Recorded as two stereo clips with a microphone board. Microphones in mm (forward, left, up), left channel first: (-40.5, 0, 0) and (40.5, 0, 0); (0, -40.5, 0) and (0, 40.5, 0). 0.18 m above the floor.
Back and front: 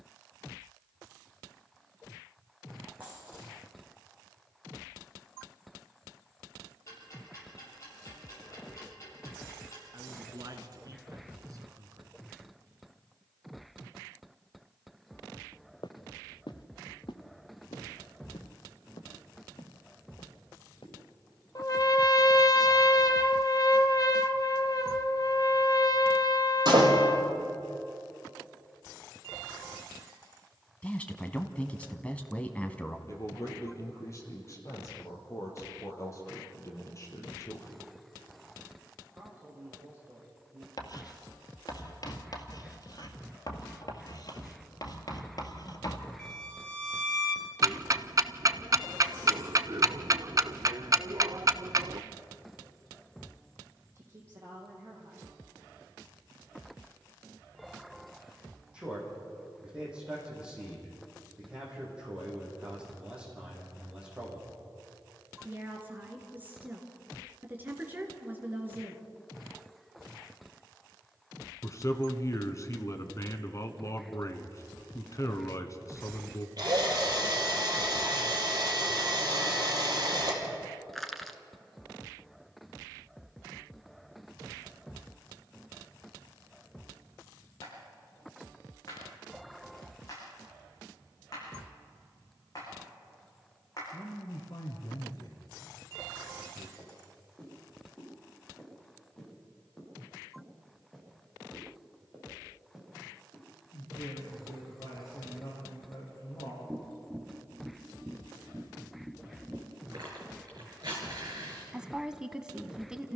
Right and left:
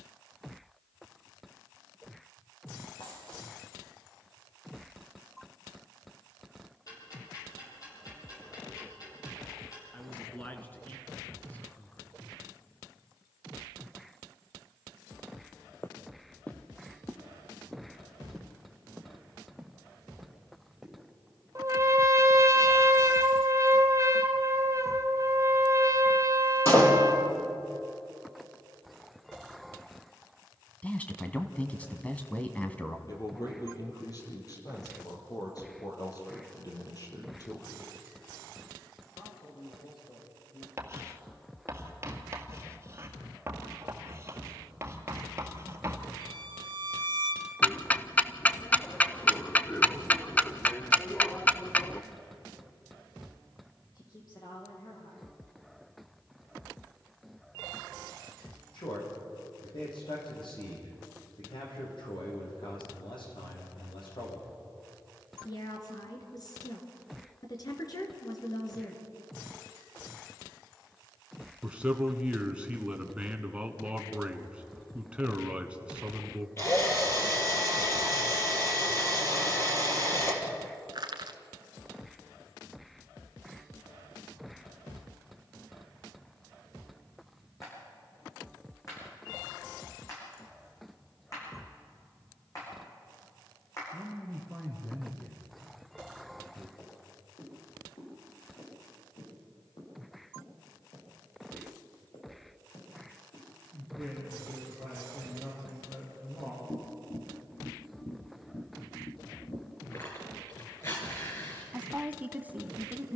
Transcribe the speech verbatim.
I don't think it's the best way after all. It will greatly increase the expense of our ports or else greatly diminish their utility. Carl told me the whole story. He... She keeps it all in her heart. Short, if they had stuck to the siege, the capture of Troy would have cost them less time and less trouble. The air outside was still, but the temperature was below zero. For several years, he led a band of outlawed braves who terrorized the southern border. As far as he could see, he didn't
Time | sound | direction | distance
3.0 | a dropped coin | 70° right | 7 m
6.9 | ticking | 130° right | 6.5 m
9.9 | a man speaking | 25° right | 2 m
15.8 | footsteps | 155° right | 0.8 m
21.6 | a trumpet | 140° left | 1.3 m
26.6 | a door slam | 30° right | 4 m
30.8 | a man speaking | 135° right | 1.3 m
33.1 | a man speaking | 130° right | 4 m
39.1 | a man speaking | 65° right | 6 m
40.8 | writing | 150° left | 1.9 m
46.2 | a violin | 95° left | 2.0 m
47.6 | ticking | 25° right | 0.6 m
54.0 | a woman speaking | 55° right | 6.5 m
58.7 | a man speaking | 80° right | 7 m
65.4 | a woman speaking | 60° right | 3 m
71.6 | a man speaking | 160° left | 1.5 m
76.6 | a drill | 35° right | 3.5 m
80.9 | crushing | 90° left | 1.3 m
87.6 | a clap | 135° right | 10 m
93.9 | a man speaking | 170° right | 1.8 m
96.8 | footsteps | 105° right | 10 m
103.7 | a woman speaking | 135° right | 7 m
106.7 | tapping | 85° right | 4 m
109.9 | tearing paper | 40° right | 7 m
111.7 | a woman speaking | 60° left | 1.1 m